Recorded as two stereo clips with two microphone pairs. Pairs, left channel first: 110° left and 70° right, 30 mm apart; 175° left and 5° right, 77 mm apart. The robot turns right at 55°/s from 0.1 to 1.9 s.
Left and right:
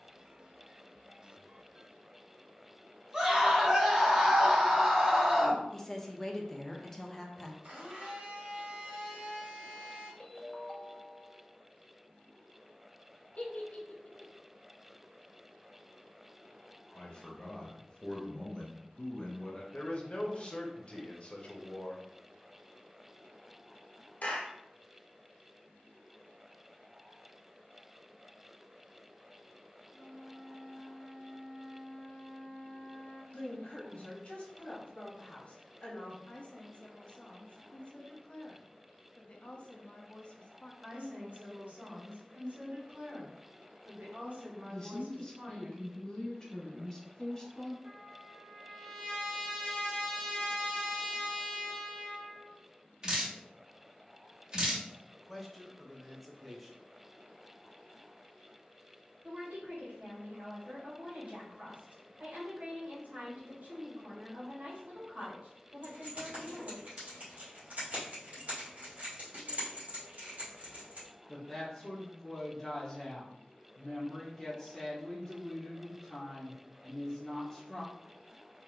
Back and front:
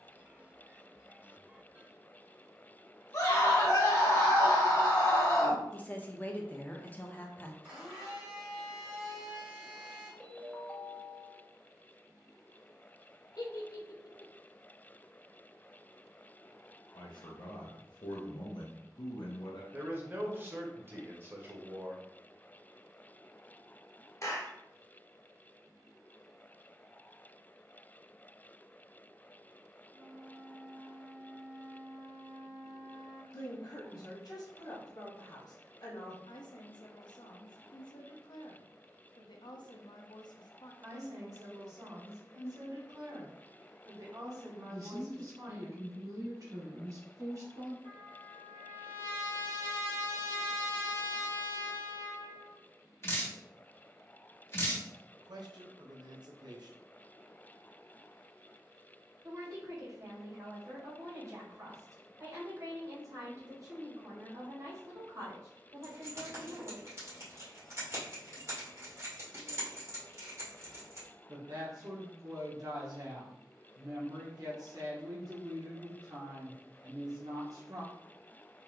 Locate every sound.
3.1 s a scream: 140° right, 1.7 m
5.7 s a woman speaking: 155° left, 0.6 m
7.6 s a blender: 75° right, 1.6 m
10.2 s a ringtone: 120° left, 0.7 m
13.4 s a giggle: 145° left, 0.6 m
16.9 s a man speaking: 175° left, 0.9 m
19.7 s a man speaking: 60° left, 1.0 m
24.2 s a clap: 130° left, 0.9 m
29.9 s a flute: 35° left, 1.0 m
33.3 s a woman speaking: 145° left, 1.4 m
36.3 s a woman speaking: 155° left, 0.7 m
40.8 s a woman speaking: 40° right, 1.7 m
44.7 s a woman speaking: 35° left, 1.8 m
47.8 s a trumpet: 150° right, 1.4 m
53.0 s dripping: 130° right, 1.9 m
55.1 s a man speaking: 15° left, 0.7 m
59.2 s a woman speaking: 45° right, 1.7 m
65.8 s keys jangling: 50° right, 1.7 m
71.3 s a woman speaking: 35° left, 1.1 m